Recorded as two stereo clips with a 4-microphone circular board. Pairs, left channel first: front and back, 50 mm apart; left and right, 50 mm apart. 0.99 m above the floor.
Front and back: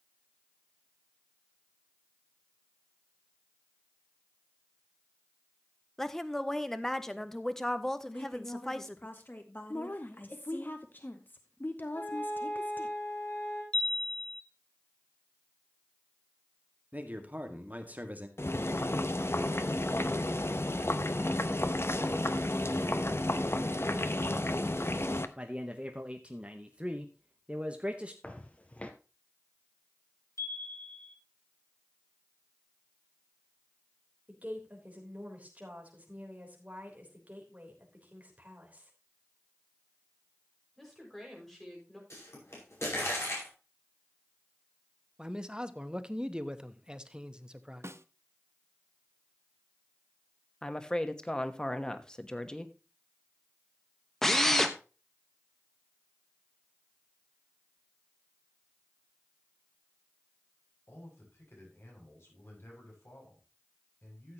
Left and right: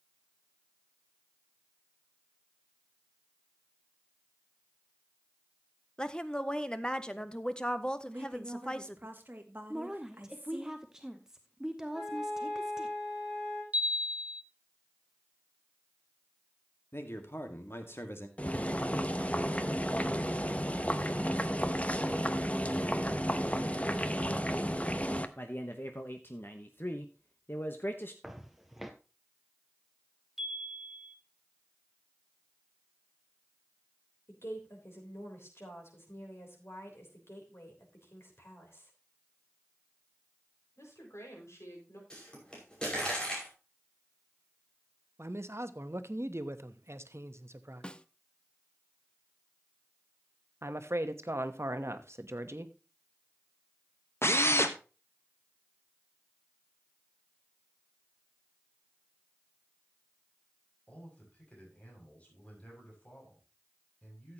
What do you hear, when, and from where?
6.0 s a woman speaking: 65° left, 0.7 m
8.1 s a woman speaking: 45° right, 2.0 m
9.7 s a woman speaking: 15° right, 0.8 m
11.9 s a flute: 20° left, 6.5 m
13.7 s a chime: 60° right, 0.7 m
16.9 s a man speaking: 125° left, 1.7 m
18.4 s boiling: 30° left, 0.7 m
25.4 s a man speaking: 120° left, 1.0 m
28.2 s footsteps: 5° right, 1.0 m
30.4 s a chime: 5° right, 1.6 m
34.3 s a woman speaking: 120° left, 3.5 m
40.8 s a woman speaking: 85° left, 5 m
42.1 s a pop: 20° left, 5.5 m
45.2 s a man speaking: 110° right, 0.8 m
47.8 s a snare drum: 160° left, 0.5 m
50.6 s a woman speaking: 75° right, 1.0 m
54.2 s a drill: 80° left, 1.0 m
60.9 s a man speaking: 30° left, 6.5 m